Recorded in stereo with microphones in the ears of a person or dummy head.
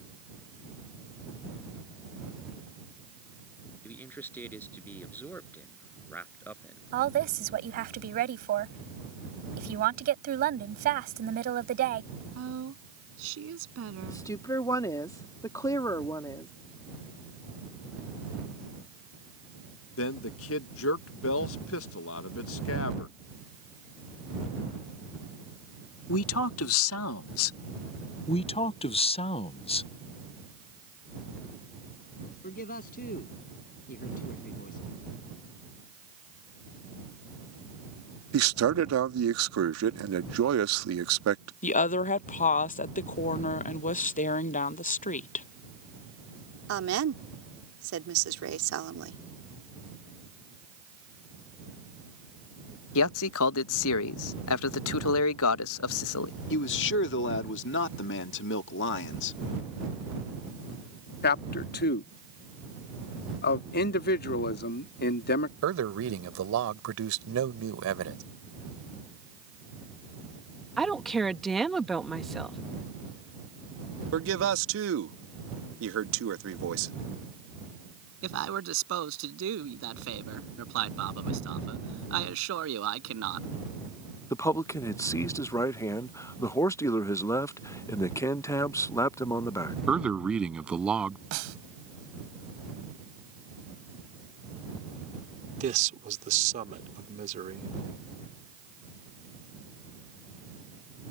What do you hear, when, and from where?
3.8 s a man speaking: 10° left (ahead or behind)
6.9 s a woman speaking: 50° right (ahead or behind)
12.3 s a woman speaking: 75° right (ahead or behind)
14.1 s a woman speaking: 15° left (ahead or behind)
20.0 s a man speaking: 65° left (ahead or behind)
26.1 s a man speaking: 75° left (ahead or behind)
28.3 s a man speaking: 30° left (ahead or behind)
32.4 s a man speaking: 45° left (ahead or behind)
38.3 s a man speaking: 85° right
41.6 s a woman speaking: 40° left (ahead or behind)
46.7 s a woman speaking: 85° right
53.0 s a man speaking: 75° left (ahead or behind)
56.5 s a man speaking: 60° left (ahead or behind)
61.2 s a man speaking: 50° left (ahead or behind)
65.6 s a man speaking: 80° right
70.8 s a woman speaking: centre (ahead or behind)
74.1 s a man speaking: 70° right (ahead or behind)
78.2 s a man speaking: 75° right (ahead or behind)
84.3 s a man speaking: 15° left (ahead or behind)
89.9 s a man speaking: 5° right (ahead or behind)
91.3 s a snare drum: 75° right (ahead or behind)
95.6 s a man speaking: 40° right (ahead or behind)